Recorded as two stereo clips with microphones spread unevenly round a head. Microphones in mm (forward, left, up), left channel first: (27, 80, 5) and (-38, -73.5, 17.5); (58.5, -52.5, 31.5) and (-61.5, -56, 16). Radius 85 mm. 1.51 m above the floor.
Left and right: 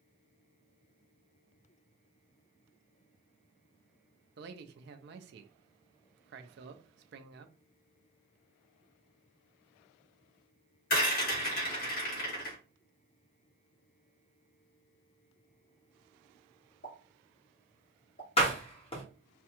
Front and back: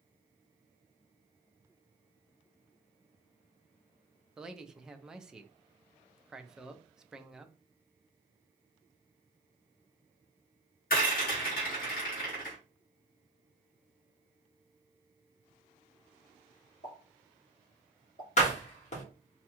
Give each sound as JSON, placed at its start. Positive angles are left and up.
{"t": 4.4, "sound": "a man speaking", "azimuth_deg": -90, "distance_m": 0.7}
{"t": 10.9, "sound": "a rattle", "azimuth_deg": 30, "distance_m": 2.0}
{"t": 16.8, "sound": "a pop", "azimuth_deg": 30, "distance_m": 1.7}
{"t": 18.4, "sound": "a door slam", "azimuth_deg": 10, "distance_m": 1.3}